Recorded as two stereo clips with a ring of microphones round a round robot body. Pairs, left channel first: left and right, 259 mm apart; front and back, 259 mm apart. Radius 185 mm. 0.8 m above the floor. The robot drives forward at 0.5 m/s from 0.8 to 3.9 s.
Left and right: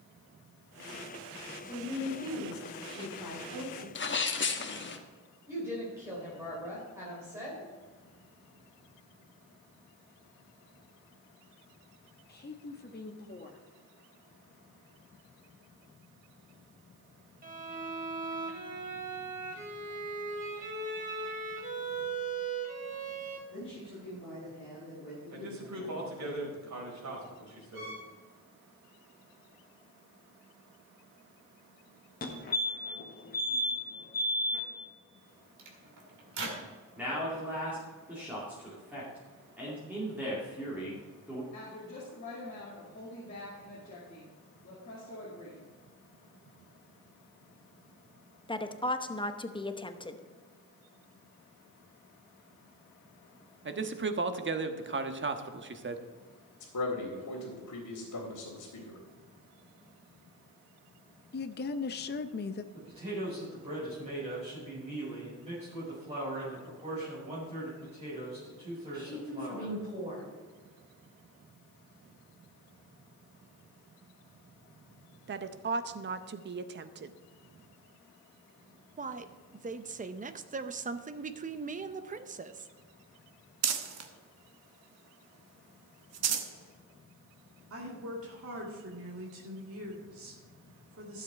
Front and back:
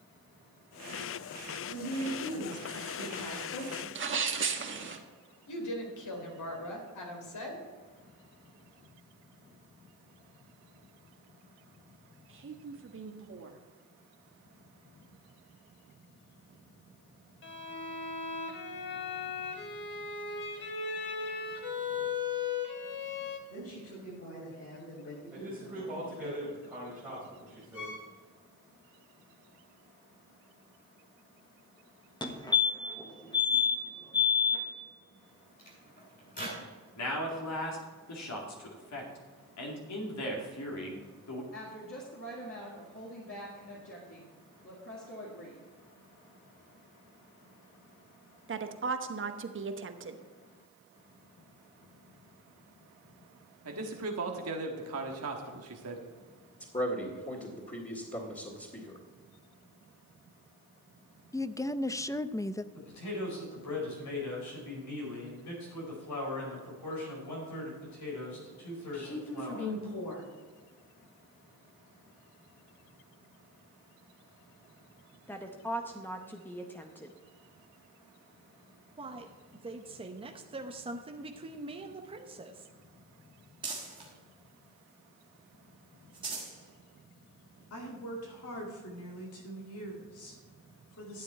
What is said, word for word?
You didn't kill him, Barbara, Adam said. I hate him for being poor. Then she took him by the hand and went. I disapprove altogether of the cottage hospital, she said. Now at last the shots took effect, and in their fury, the after just the right amount of holding back and ejecting, Lopresto agreed that it ought not to be attempted. I disapprove altogether of the cottage hospital, she said. Brevity pointed the previous dumbness of the speaker. He again assured me that the potatoes that the bread is made of should be mealy and mixed with the flour in the proportion of one-third of potatoes to two-thirds of flour. For being poor. That it ought not to be attempted. Why, they'd say next there was something between me and the princess. I have worked hard for nearly two years for the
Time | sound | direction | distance
1.7 | a woman speaking | 30° left | 4.5 m
4.0 | a sneeze | 135° left | 1.2 m
5.5 | a woman speaking | 5° right | 2.5 m
12.3 | a woman speaking | 140° left | 1.2 m
17.4 | a violin | 35° right | 0.7 m
23.5 | a man speaking | 30° left | 5.5 m
25.3 | a man speaking | 95° right | 4 m
27.7 | a violin | 30° right | 3 m
32.2 | a fire alarm | 65° left | 1.5 m
35.6 | a microwave | 70° right | 2 m
37.0 | a man speaking | 5° right | 2.5 m
41.5 | a woman speaking | 25° left | 2 m
48.5 | a woman speaking | 160° left | 1.0 m
53.6 | a man speaking | 135° right | 1.2 m
56.6 | a man speaking | 65° left | 2 m
61.3 | a woman speaking | 75° left | 0.5 m
62.7 | a man speaking | 15° right | 5 m
68.9 | a woman speaking | 10° right | 4 m
75.3 | a woman speaking | 80° right | 0.6 m
79.0 | a woman speaking | 125° right | 0.6 m
83.6 | crumpling | 105° right | 1.1 m
87.7 | a woman speaking | 45° right | 1.9 m